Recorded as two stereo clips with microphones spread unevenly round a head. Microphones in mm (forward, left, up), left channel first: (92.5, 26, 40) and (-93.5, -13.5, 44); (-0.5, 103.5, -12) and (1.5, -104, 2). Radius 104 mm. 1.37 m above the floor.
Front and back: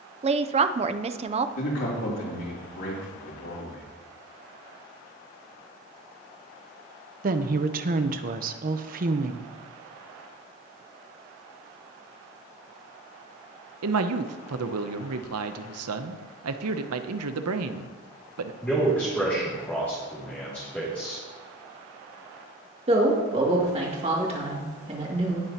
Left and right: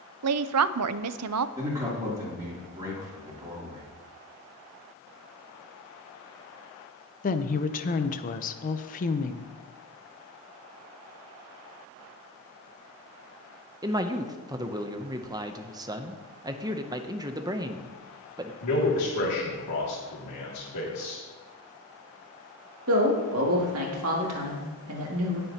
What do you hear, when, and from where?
0.2 s a woman speaking: 110° right, 0.5 m
1.6 s a man speaking: 15° right, 3 m
7.2 s a woman speaking: 145° left, 0.7 m
13.8 s a man speaking: 160° right, 0.7 m
18.6 s a man speaking: 95° left, 2.5 m
22.9 s a man speaking: 110° right, 2.5 m